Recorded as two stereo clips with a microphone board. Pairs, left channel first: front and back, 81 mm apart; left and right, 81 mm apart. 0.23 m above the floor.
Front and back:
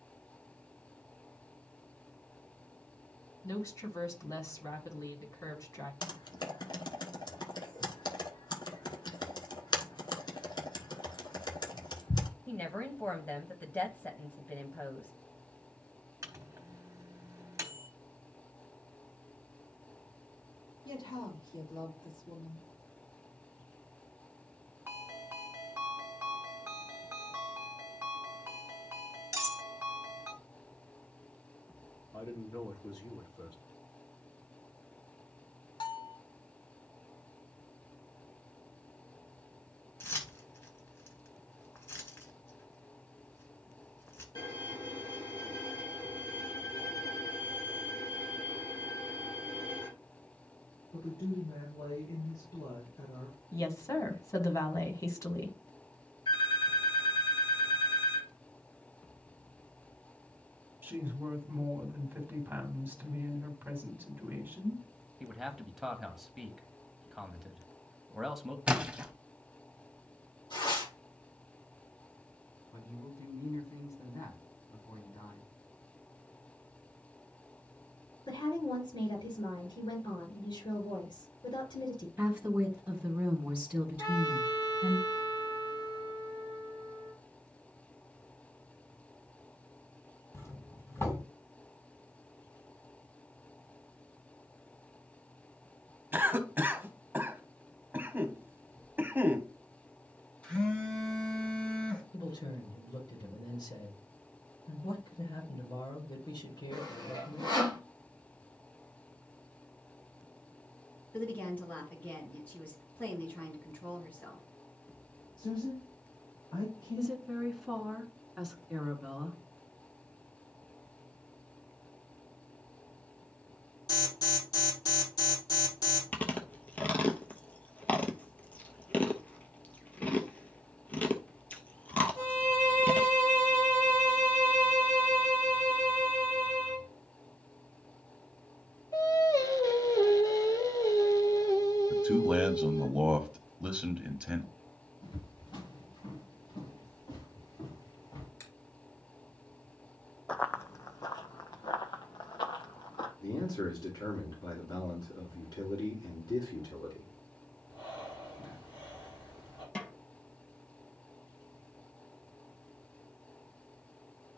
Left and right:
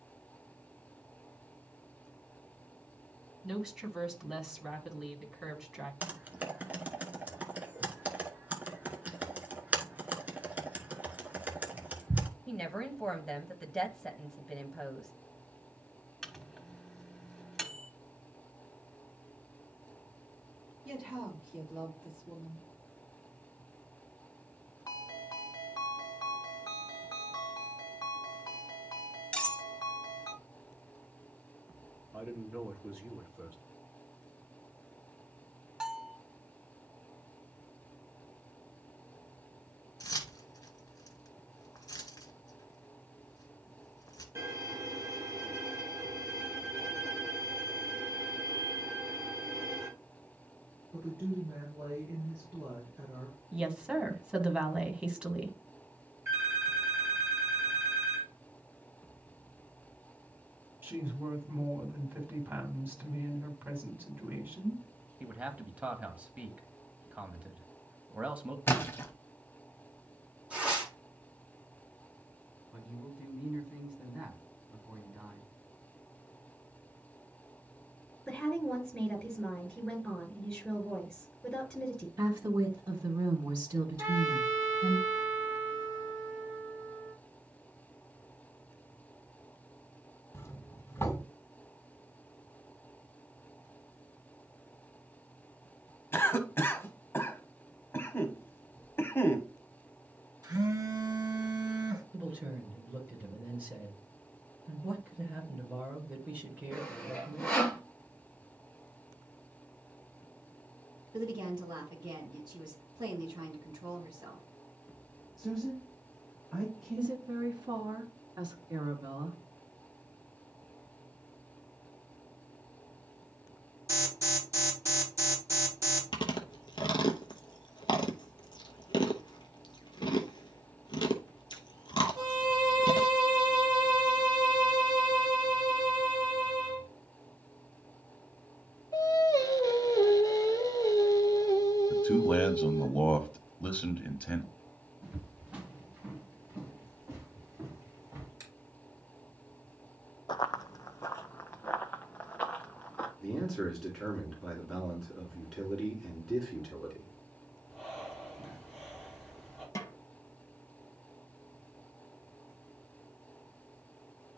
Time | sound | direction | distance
3.4 | a woman speaking | 10° right | 2 m
6.0 | typing on a keyboard | 20° right | 0.9 m
12.5 | a woman speaking | 15° left | 1.2 m
16.2 | a microwave | 175° left | 0.9 m
20.9 | a woman speaking | 10° right | 4.5 m
24.9 | a ringtone | 120° left | 1.1 m
29.3 | cutlery clinking | 160° left | 0.7 m
32.1 | a man speaking | 30° right | 3 m
35.8 | a bell | 10° right | 0.6 m
40.0 | keys jangling | 55° left | 1.6 m
44.4 | a violin | 35° right | 3 m
50.9 | a woman speaking | 25° right | 4 m
53.5 | a woman speaking | 20° right | 1.3 m
56.2 | a phone ringing | 30° right | 5 m
60.8 | a woman speaking | 135° right | 1.6 m
65.2 | a man speaking | 95° right | 1.1 m
68.7 | a splash | 115° left | 1.0 m
70.5 | tearing paper | 15° right | 5 m
72.7 | a man speaking | 20° right | 2.5 m
78.3 | a woman speaking | 10° left | 4.5 m
82.2 | a woman speaking | 110° right | 1.8 m
84.0 | a trumpet | 35° right | 3.5 m
90.3 | a doorbell | 40° left | 2.5 m
96.1 | a cough | 130° left | 1.1 m
100.4 | a phone buzzing | 70° right | 2.0 m
102.1 | a man speaking | 20° right | 4 m
106.7 | sawing | 10° left | 3 m
111.1 | a woman speaking | 65° right | 3 m
115.4 | a woman speaking | straight ahead | 4.5 m
117.0 | a woman speaking | 90° right | 2 m
123.9 | an alarm | 35° right | 4.5 m
126.1 | chewing | 70° left | 0.9 m
132.2 | a violin | 65° right | 3 m
138.9 | singing | 45° left | 1.0 m
141.9 | a man speaking | 125° left | 1.0 m
145.0 | footsteps | 10° right | 4 m
148.4 | a finger snap | 45° right | 3.5 m
150.3 | running footsteps | 75° left | 0.5 m
153.2 | a man speaking | 5° left | 3 m
157.7 | breathing | straight ahead | 3.5 m
159.8 | a snare drum | 70° left | 1.0 m